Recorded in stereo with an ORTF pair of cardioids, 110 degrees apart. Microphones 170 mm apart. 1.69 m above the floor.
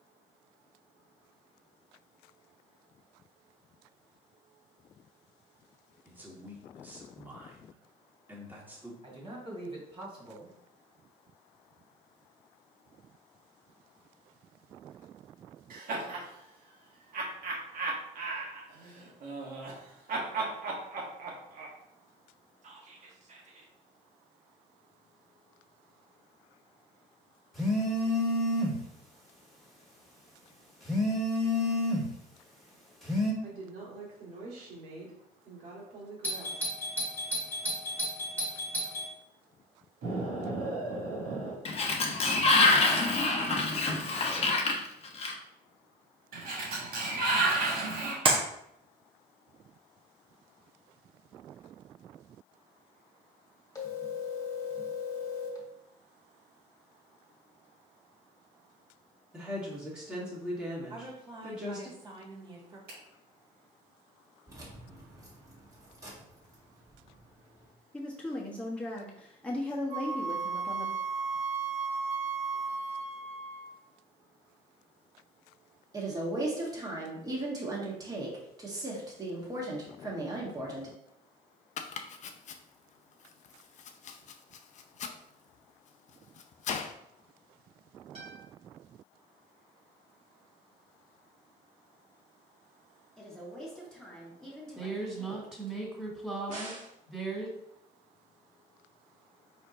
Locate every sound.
6.0 s a man speaking: 10° right, 1.6 m
9.0 s a man speaking: 30° right, 2.0 m
15.7 s laughter: 60° right, 1.5 m
22.6 s whispering: 50° right, 1.2 m
27.5 s a phone buzzing: straight ahead, 1.7 m
33.4 s a woman speaking: 65° right, 1.9 m
36.2 s a doorbell: 10° left, 1.9 m
40.0 s an explosion: 65° right, 2 m
41.6 s a sliding door: 35° left, 0.9 m
46.3 s a sliding door: 60° right, 2 m
48.2 s a clap: 30° right, 1.1 m
53.8 s a phone ringing: 20° left, 1.6 m
59.3 s a woman speaking: 5° right, 1.6 m
60.9 s a woman speaking: 25° right, 1.9 m
62.9 s a finger snap: 65° right, 2 m
64.5 s keys jangling: 20° right, 1.7 m
67.9 s a woman speaking: 5° left, 1.2 m
69.9 s a flute: 50° right, 0.6 m
75.9 s a woman speaking: 25° right, 1.7 m
81.8 s chopping: 45° left, 0.5 m
88.2 s a guitar: 35° right, 1.8 m
93.2 s a woman speaking: 5° left, 2 m
94.8 s a woman speaking: 5° right, 2.5 m
96.5 s a crack: 50° right, 1.6 m